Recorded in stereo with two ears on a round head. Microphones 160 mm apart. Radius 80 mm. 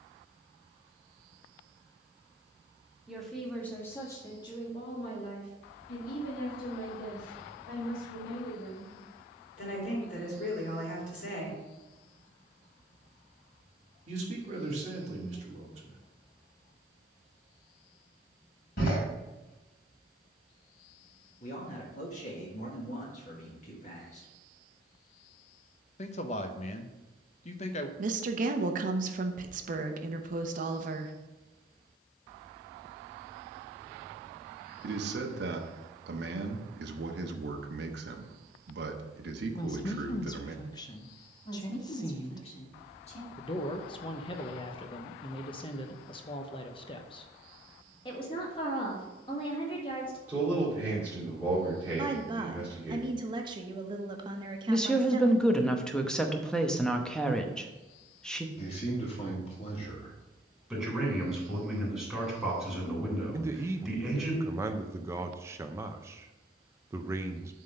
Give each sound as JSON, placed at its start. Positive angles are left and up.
{"t": 3.1, "sound": "a woman speaking", "side_deg": 0, "distance_m": 1.7}
{"t": 9.6, "sound": "a woman speaking", "side_deg": 50, "distance_m": 3.5}
{"t": 14.1, "sound": "a man speaking", "side_deg": -40, "distance_m": 2.5}
{"t": 18.8, "sound": "a door slam", "side_deg": 60, "distance_m": 4.0}
{"t": 21.4, "sound": "a man speaking", "side_deg": 45, "distance_m": 1.8}
{"t": 26.0, "sound": "a man speaking", "side_deg": 40, "distance_m": 0.7}
{"t": 28.0, "sound": "a woman speaking", "side_deg": -50, "distance_m": 0.9}
{"t": 34.8, "sound": "a man speaking", "side_deg": -70, "distance_m": 1.0}
{"t": 39.5, "sound": "a woman speaking", "side_deg": 25, "distance_m": 0.8}
{"t": 41.5, "sound": "a woman speaking", "side_deg": 35, "distance_m": 2.0}
{"t": 43.4, "sound": "a man speaking", "side_deg": 30, "distance_m": 0.8}
{"t": 48.0, "sound": "a woman speaking", "side_deg": 30, "distance_m": 2.0}
{"t": 50.3, "sound": "a man speaking", "side_deg": -10, "distance_m": 2.5}
{"t": 52.0, "sound": "a woman speaking", "side_deg": -25, "distance_m": 1.0}
{"t": 54.7, "sound": "a woman speaking", "side_deg": 5, "distance_m": 0.8}
{"t": 58.5, "sound": "a man speaking", "side_deg": 35, "distance_m": 2.5}
{"t": 60.7, "sound": "a man speaking", "side_deg": -5, "distance_m": 3.5}
{"t": 63.3, "sound": "a man speaking", "side_deg": -15, "distance_m": 0.6}